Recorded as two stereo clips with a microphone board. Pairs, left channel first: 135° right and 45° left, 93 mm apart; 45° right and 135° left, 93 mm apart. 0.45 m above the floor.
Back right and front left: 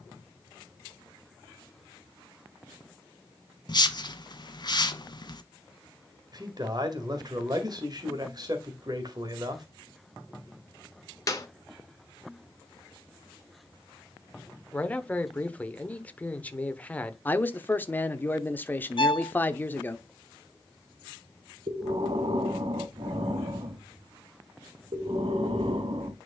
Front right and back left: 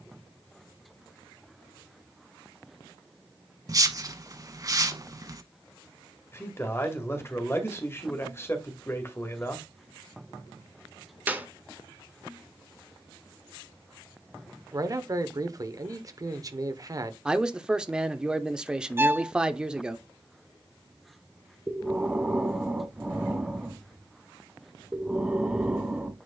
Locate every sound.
3.7 s a whoosh: 175° right, 1.0 m
6.3 s a man speaking: 15° left, 2 m
11.3 s a clap: 165° right, 1.3 m
14.7 s a man speaking: 160° left, 1.0 m
17.2 s a man speaking: 155° right, 0.8 m
19.0 s a violin: 160° right, 0.6 m
21.7 s breathing: 60° left, 0.8 m